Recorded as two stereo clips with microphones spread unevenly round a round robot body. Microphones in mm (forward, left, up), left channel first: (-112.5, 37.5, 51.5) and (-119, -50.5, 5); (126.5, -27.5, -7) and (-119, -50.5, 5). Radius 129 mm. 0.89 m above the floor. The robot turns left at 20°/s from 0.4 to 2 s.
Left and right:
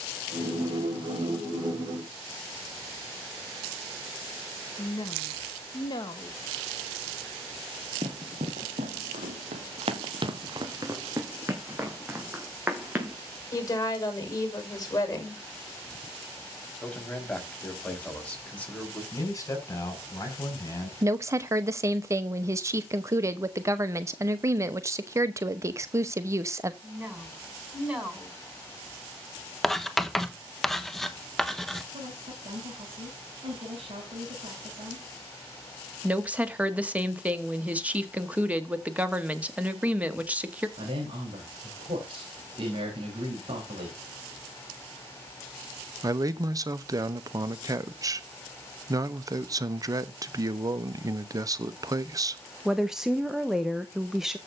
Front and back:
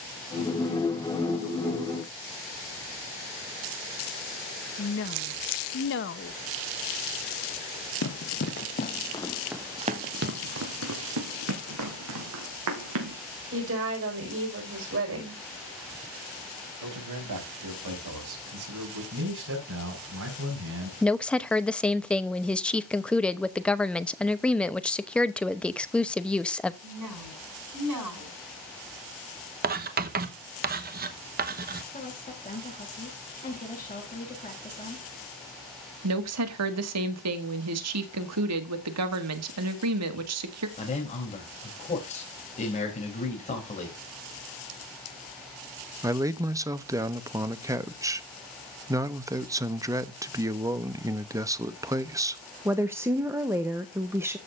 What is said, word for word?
No, no. He died on the eve of his wedding. Hilton ran back to your playfellows, considered with Minnie stepped now, rifle in hand. Noakes had heard the same thing when his chief concluded with the government an agreement which secured to it the exclusive use of... No, no. Noakes had heard the same thing when his chief concluded with the government an agreement which secured... Madame Amber, of course. The American agreed thoughtfully. I laid myself down upon a couch, not without some dread to be alone in a desolate place. Whether sooner or later it will be sh-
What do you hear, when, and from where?
4.8 s a woman speaking: 15° left, 0.9 m
8.0 s running footsteps: 30° right, 2.5 m; by 13.1 s 170° right, 5 m
13.5 s a woman speaking: 140° left, 4.5 m
16.8 s a man speaking: 160° left, 4.5 m
19.1 s a man speaking: 140° left, 5.5 m
21.0 s a woman speaking: 80° right, 0.8 m
26.8 s a woman speaking: 175° right, 7.5 m
29.6 s writing: 145° right, 1.1 m
31.9 s a woman speaking: 50° right, 7.5 m
36.0 s a woman speaking: 155° right, 1.9 m
40.8 s a man speaking: 55° right, 3.5 m
46.0 s a man speaking: 95° right, 0.8 m
52.6 s a woman speaking: 100° right, 0.9 m